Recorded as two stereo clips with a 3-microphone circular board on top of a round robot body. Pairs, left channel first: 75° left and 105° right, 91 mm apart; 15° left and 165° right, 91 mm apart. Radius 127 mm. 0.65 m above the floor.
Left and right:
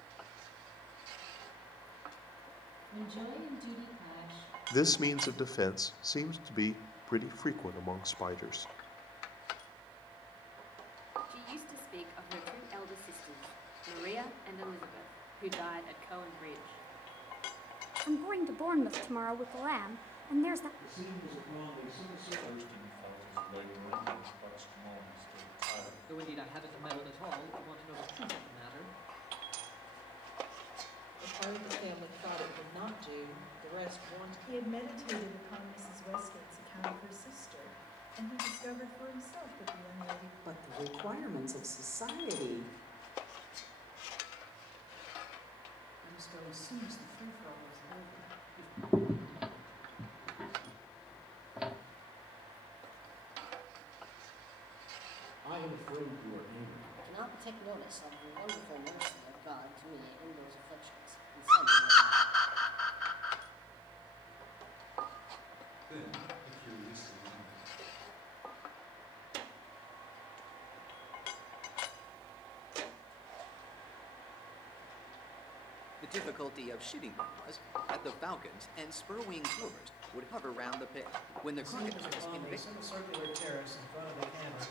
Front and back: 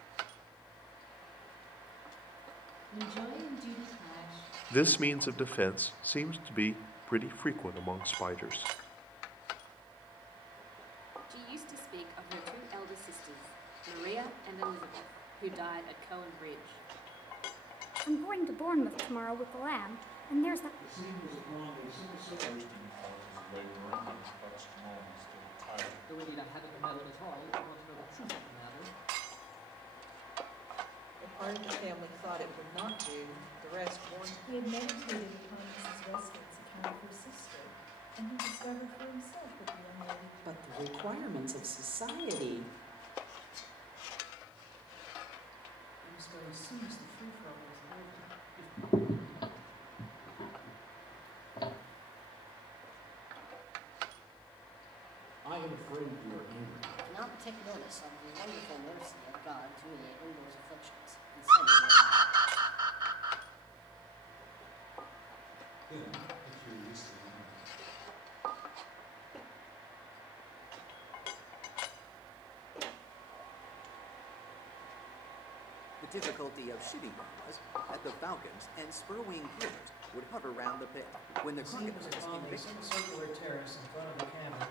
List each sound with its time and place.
2.9 s a woman speaking: 80° right, 7 m
4.7 s a man speaking: 80° left, 0.6 m
11.3 s a woman speaking: 175° right, 1.5 m
18.1 s a woman speaking: 50° right, 0.7 m
20.8 s a man speaking: 105° right, 9 m
22.4 s a man speaking: 110° right, 4.5 m
26.1 s a man speaking: 30° right, 1.3 m
31.2 s a woman speaking: 120° right, 2.5 m
34.5 s a woman speaking: 25° right, 3.5 m
40.5 s a woman speaking: 165° right, 1.4 m
46.0 s a woman speaking: 50° right, 4 m
48.8 s a crack: 25° right, 1.0 m
55.4 s a man speaking: 110° right, 2 m
57.0 s a man speaking: 80° right, 2.0 m
61.5 s a scream: 160° left, 1.4 m
65.9 s a man speaking: 35° right, 3.5 m
76.0 s a man speaking: straight ahead, 0.8 m
81.6 s a man speaking: 45° right, 3 m